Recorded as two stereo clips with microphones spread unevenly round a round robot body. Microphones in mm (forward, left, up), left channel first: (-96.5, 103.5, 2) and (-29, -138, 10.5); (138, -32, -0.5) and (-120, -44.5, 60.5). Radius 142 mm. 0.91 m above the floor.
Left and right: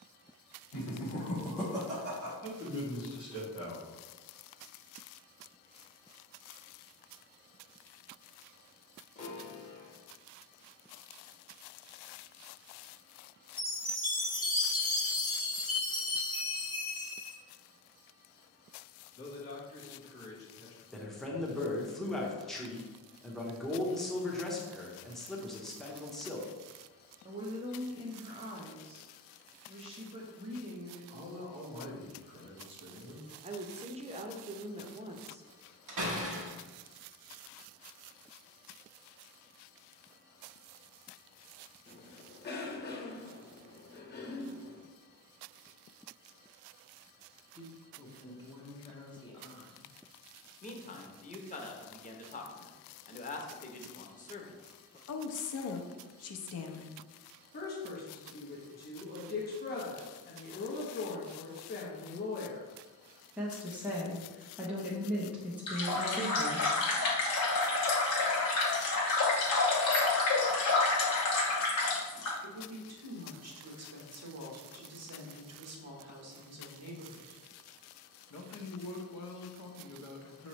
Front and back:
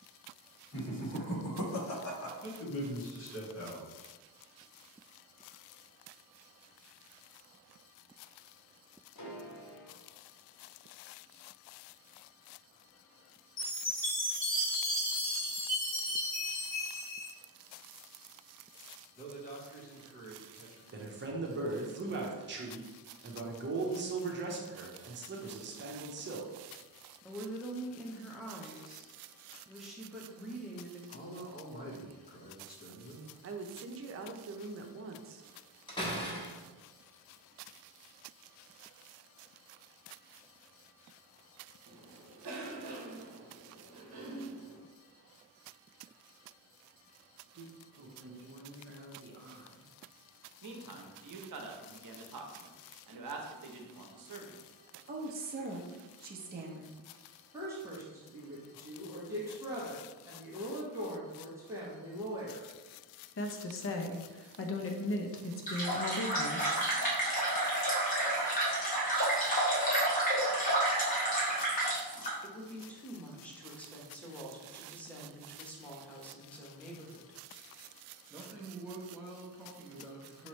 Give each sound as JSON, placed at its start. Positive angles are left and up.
{"t": 0.7, "sound": "laughter", "azimuth_deg": 75, "distance_m": 1.6}
{"t": 2.4, "sound": "a man speaking", "azimuth_deg": 30, "distance_m": 1.7}
{"t": 9.2, "sound": "a piano", "azimuth_deg": 40, "distance_m": 0.9}
{"t": 13.6, "sound": "a chime", "azimuth_deg": 20, "distance_m": 2.0}
{"t": 19.2, "sound": "a man speaking", "azimuth_deg": 45, "distance_m": 1.2}
{"t": 20.9, "sound": "a man speaking", "azimuth_deg": -170, "distance_m": 0.8}
{"t": 27.2, "sound": "a woman speaking", "azimuth_deg": -50, "distance_m": 0.6}
{"t": 31.1, "sound": "a man speaking", "azimuth_deg": -10, "distance_m": 1.2}
{"t": 33.4, "sound": "a woman speaking", "azimuth_deg": -135, "distance_m": 0.6}
{"t": 35.9, "sound": "a door slam", "azimuth_deg": -65, "distance_m": 1.2}
{"t": 41.9, "sound": "a cough", "azimuth_deg": 150, "distance_m": 1.2}
{"t": 47.5, "sound": "a woman speaking", "azimuth_deg": 160, "distance_m": 0.8}
{"t": 50.6, "sound": "a man speaking", "azimuth_deg": 165, "distance_m": 0.9}
{"t": 55.1, "sound": "a woman speaking", "azimuth_deg": 120, "distance_m": 0.7}
{"t": 57.5, "sound": "a woman speaking", "azimuth_deg": 90, "distance_m": 0.9}
{"t": 63.4, "sound": "a woman speaking", "azimuth_deg": 10, "distance_m": 0.5}
{"t": 65.7, "sound": "a running tap", "azimuth_deg": 65, "distance_m": 1.0}
{"t": 72.4, "sound": "a woman speaking", "azimuth_deg": -75, "distance_m": 1.1}
{"t": 78.3, "sound": "a man speaking", "azimuth_deg": 95, "distance_m": 0.9}